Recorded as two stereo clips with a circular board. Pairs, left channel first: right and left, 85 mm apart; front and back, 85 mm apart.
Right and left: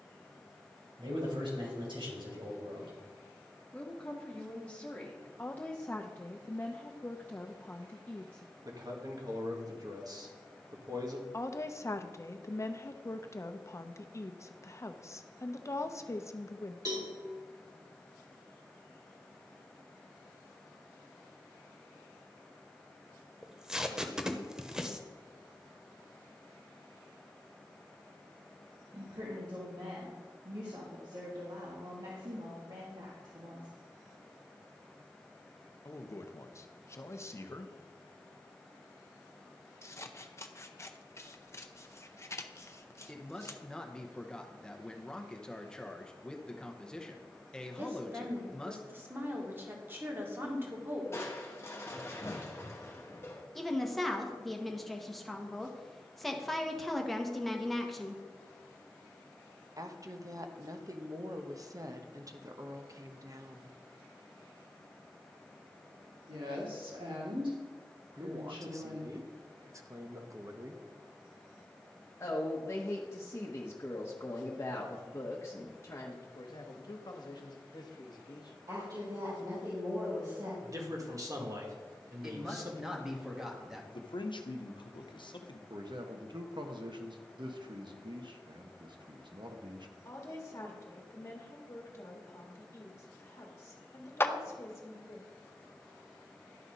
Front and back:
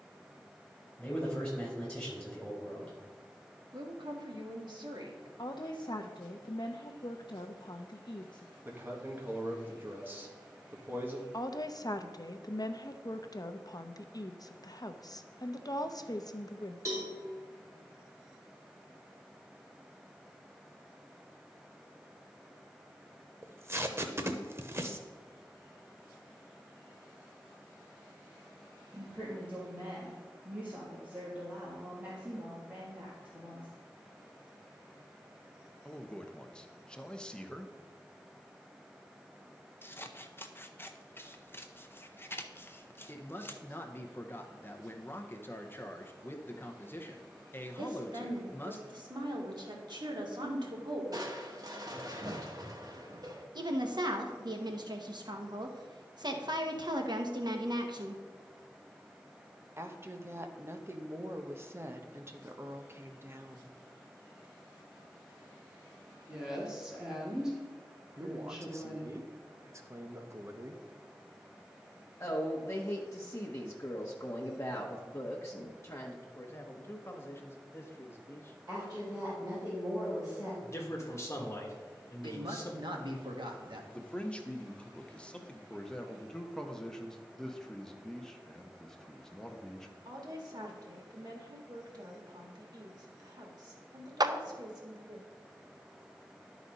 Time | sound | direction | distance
1.0 | a man speaking | 80° left | 4 m
3.7 | a woman speaking | 165° right | 1.8 m
5.4 | a woman speaking | 20° right | 0.6 m
8.7 | a man speaking | 120° left | 1.6 m
11.3 | a woman speaking | 35° right | 0.6 m
16.9 | a cowbell | 130° left | 3 m
23.4 | tape being pulled | 165° left | 0.7 m
28.9 | a woman speaking | 110° left | 1.7 m
35.9 | a man speaking | 70° right | 0.7 m
39.8 | scissors | 50° right | 0.6 m
43.1 | a man speaking | 20° right | 0.8 m
47.8 | a woman speaking | 155° left | 1.9 m
51.1 | crushing | 145° right | 1.1 m
53.5 | a woman speaking | straight behind | 1.1 m
59.8 | a woman speaking | 125° left | 0.9 m
66.3 | a woman speaking | 100° left | 1.9 m
68.2 | a man speaking | 135° left | 0.9 m
72.2 | a woman speaking | 45° right | 1.0 m
76.3 | a man speaking | 60° right | 1.2 m
78.7 | a woman speaking | 115° left | 4 m
80.6 | a man speaking | 50° left | 1.6 m
82.2 | a man speaking | 175° left | 1.5 m
83.9 | a man speaking | 75° right | 0.8 m
85.7 | a man speaking | 85° left | 0.9 m
90.0 | a woman speaking | 145° right | 1.6 m
94.2 | a clap | 150° right | 0.5 m